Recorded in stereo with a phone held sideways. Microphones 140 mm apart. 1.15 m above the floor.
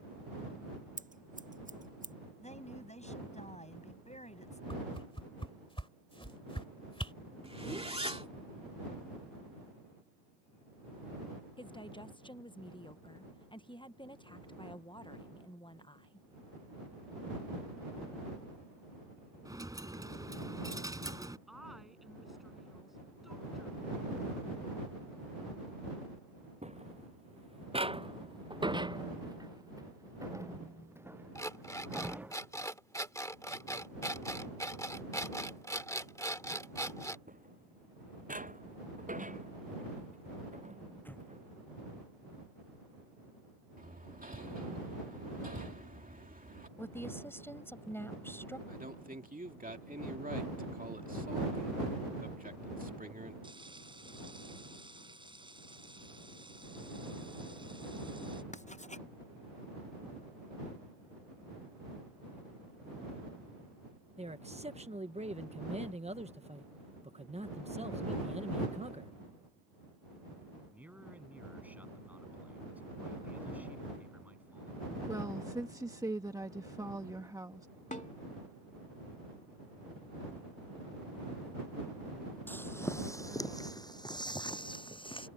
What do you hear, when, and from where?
1.0 s scissors: 65° right (ahead or behind)
2.4 s a woman speaking: 55° left (ahead or behind)
4.7 s a whoosh: 40° left (ahead or behind)
7.4 s a zipper: 45° right (ahead or behind)
11.6 s a woman speaking: 35° left (ahead or behind)
19.4 s a dropped coin: 25° right (ahead or behind)
21.5 s a woman speaking: centre (ahead or behind)
26.6 s footsteps: 55° right (ahead or behind); by 32.3 s 10° right (ahead or behind)
31.4 s an alarm clock: 20° left (ahead or behind)
37.3 s footsteps: 75° right (ahead or behind); by 41.4 s 60° right (ahead or behind)
41.0 s an explosion: 15° left (ahead or behind)
43.8 s hammering: 80° right
46.8 s a woman speaking: 15° left (ahead or behind)
48.7 s a man speaking: 85° right
53.4 s frying: 35° right (ahead or behind)
58.5 s writing: 55° left (ahead or behind)
64.2 s a man speaking: 50° right (ahead or behind)
70.7 s a man speaking: 10° right (ahead or behind)
75.1 s a woman speaking: 25° right (ahead or behind)
77.9 s a snare drum: 60° left (ahead or behind)
82.5 s footsteps: 15° left (ahead or behind); by 85.3 s 40° left (ahead or behind)